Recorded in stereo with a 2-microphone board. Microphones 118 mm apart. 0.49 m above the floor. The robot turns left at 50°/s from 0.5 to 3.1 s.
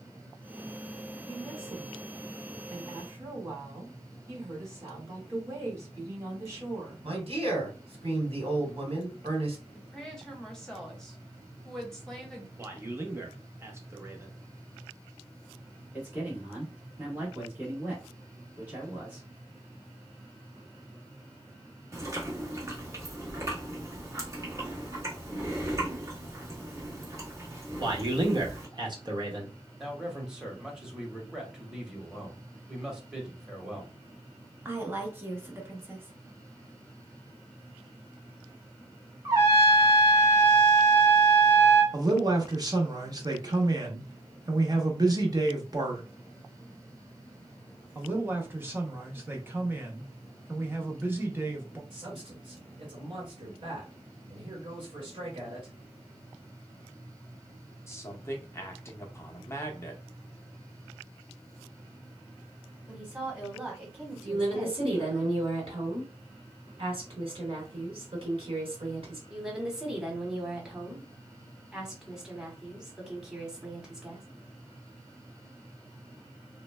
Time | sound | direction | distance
1.3 | a woman speaking | 40° left | 1.5 m
7.0 | a man speaking | 60° right (ahead or behind) | 1.5 m
9.7 | a woman speaking | 5° left (ahead or behind) | 0.9 m
12.6 | a man speaking | 20° right (ahead or behind) | 0.7 m
15.9 | a man speaking | 15° right (ahead or behind) | 1.4 m
21.9 | chewing | 25° right (ahead or behind) | 1.2 m
27.8 | a man speaking | 40° right (ahead or behind) | 1.0 m
29.8 | a man speaking | 5° right (ahead or behind) | 1.0 m
34.6 | a woman speaking | 20° right (ahead or behind) | 0.8 m
39.2 | a trumpet | 25° right (ahead or behind) | 0.9 m
41.9 | a man speaking | 35° right (ahead or behind) | 0.8 m
48.0 | a man speaking | 20° right (ahead or behind) | 0.7 m
51.9 | a man speaking | 45° right (ahead or behind) | 1.8 m
57.9 | a man speaking | 25° left (ahead or behind) | 0.7 m
62.9 | a woman speaking | 5° right (ahead or behind) | 1.7 m
64.2 | a woman speaking | 50° right (ahead or behind) | 1.6 m
69.3 | a woman speaking | 5° right (ahead or behind) | 1.1 m